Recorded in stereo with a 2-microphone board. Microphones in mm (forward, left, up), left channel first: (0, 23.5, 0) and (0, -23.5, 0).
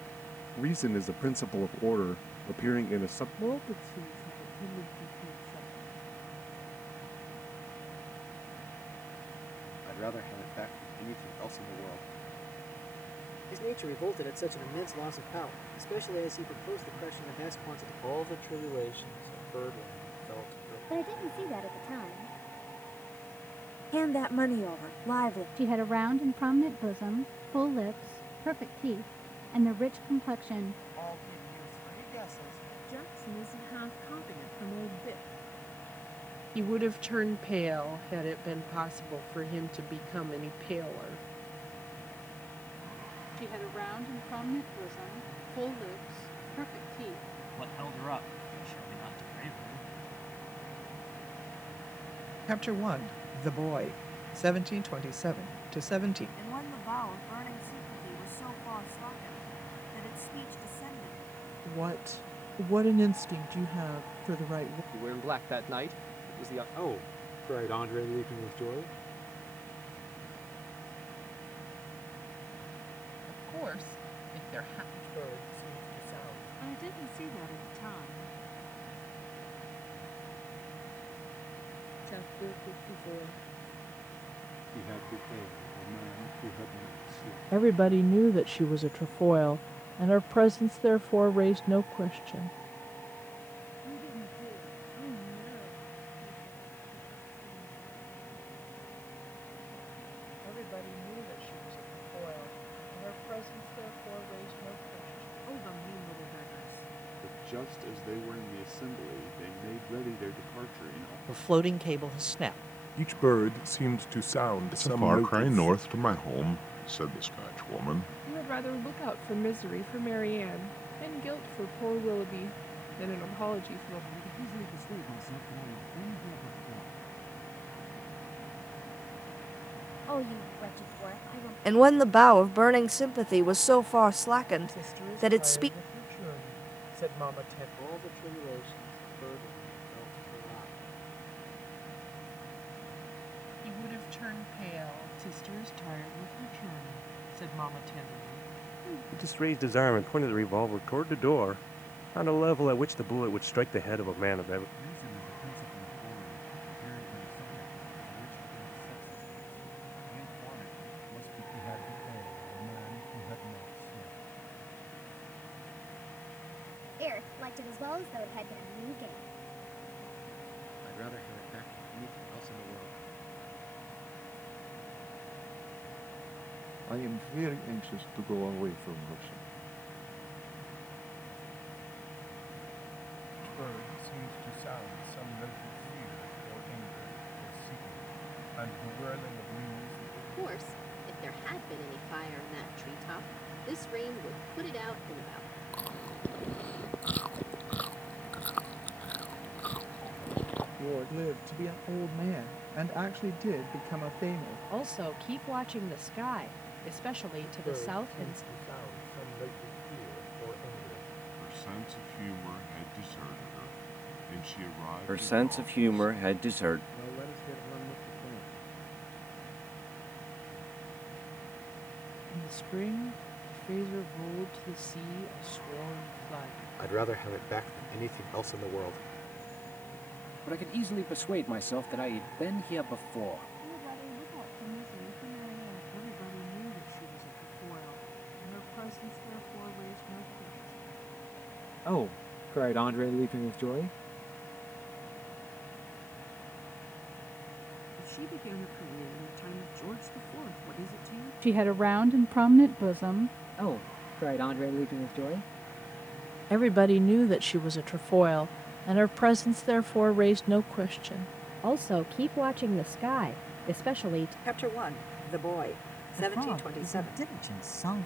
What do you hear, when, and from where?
0.6 s a man speaking: 65° left (ahead or behind)
3.4 s a woman speaking: 85° left
9.8 s a man speaking: 85° left
13.5 s a man speaking: 75° left (ahead or behind)
18.0 s a man speaking: 45° left (ahead or behind)
20.9 s a woman speaking: 5° left (ahead or behind)
23.9 s a woman speaking: 75° left (ahead or behind)
25.6 s a woman speaking: 40° right (ahead or behind)
31.0 s a woman speaking: 75° left (ahead or behind)
32.9 s a woman speaking: 60° left (ahead or behind)
36.5 s a woman speaking: 20° right (ahead or behind)
43.4 s a woman speaking: 15° left (ahead or behind)
47.6 s a man speaking: 15° left (ahead or behind)
52.5 s a woman speaking: 10° right (ahead or behind)
56.4 s a woman speaking: 50° left (ahead or behind)
61.6 s a woman speaking: 75° right (ahead or behind)
64.9 s a man speaking: 65° right (ahead or behind)
66.8 s a man speaking: 30° left (ahead or behind)
73.3 s a woman speaking: 25° right (ahead or behind)
74.9 s a man speaking: 50° left (ahead or behind)
76.6 s a woman speaking: 20° left (ahead or behind)
82.1 s a woman speaking: 70° left (ahead or behind)
84.7 s a man speaking: 5° right (ahead or behind)
87.5 s a woman speaking: 5° right (ahead or behind)
93.8 s a woman speaking: 50° left (ahead or behind)
100.4 s a woman speaking: 30° left (ahead or behind)
105.5 s a woman speaking: 50° left (ahead or behind)
107.2 s a man speaking: 20° right (ahead or behind)
111.3 s a man speaking: 20° right (ahead or behind)
113.0 s a man speaking: 65° left (ahead or behind)
114.7 s a man speaking: 25° left (ahead or behind)
118.3 s a woman speaking: 45° left (ahead or behind)
124.1 s a man speaking: 90° left
130.1 s a woman speaking: 55° left (ahead or behind)
131.7 s a woman speaking: 5° right (ahead or behind)
134.7 s a woman speaking: 70° right (ahead or behind)
137.8 s a man speaking: 40° left (ahead or behind)
143.6 s a woman speaking: 15° right (ahead or behind)
145.2 s a woman speaking: 15° right (ahead or behind)
149.1 s a man speaking: 80° left
154.8 s a man speaking: 45° left (ahead or behind)
161.5 s a man speaking: 45° left (ahead or behind)
167.0 s a woman speaking: 75° right (ahead or behind)
170.8 s a man speaking: 20° left (ahead or behind)
176.9 s a man speaking: 35° right (ahead or behind)
183.3 s a man speaking: 35° left (ahead or behind)
190.2 s a woman speaking: 15° left (ahead or behind)
195.7 s chewing: 35° left (ahead or behind)
200.8 s a woman speaking: 60° right (ahead or behind)
204.7 s a woman speaking: 25° right (ahead or behind)
207.4 s a man speaking: 40° left (ahead or behind)
211.4 s a man speaking: 15° right (ahead or behind)
215.1 s a man speaking: 55° right (ahead or behind)
216.9 s a man speaking: 70° left (ahead or behind)
222.3 s a woman speaking: 25° left (ahead or behind)
226.8 s a man speaking: 75° left (ahead or behind)
230.5 s a man speaking: 50° left (ahead or behind)
233.6 s a woman speaking: 85° right
235.9 s a woman speaking: 85° left
241.8 s a man speaking: 45° left (ahead or behind)
248.0 s a woman speaking: 65° left (ahead or behind)
251.4 s a woman speaking: 45° right (ahead or behind)
253.6 s a man speaking: 30° left (ahead or behind)
256.5 s a woman speaking: 5° left (ahead or behind)
261.6 s a woman speaking: 35° right (ahead or behind)
264.4 s a woman speaking: 50° left (ahead or behind)
266.2 s a man speaking: 75° left (ahead or behind)